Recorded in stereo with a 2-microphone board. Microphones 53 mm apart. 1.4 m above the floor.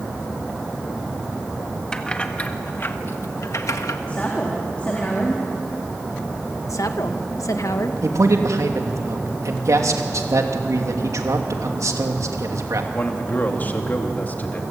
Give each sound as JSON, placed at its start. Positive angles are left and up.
{"t": 1.9, "sound": "keys jangling", "side_deg": 15, "distance_m": 1.7}
{"t": 4.1, "sound": "a woman speaking", "side_deg": 25, "distance_m": 3.5}
{"t": 6.7, "sound": "a woman speaking", "side_deg": 85, "distance_m": 1.5}
{"t": 8.0, "sound": "a man speaking", "side_deg": -80, "distance_m": 3.0}
{"t": 12.9, "sound": "a man speaking", "side_deg": 35, "distance_m": 2.5}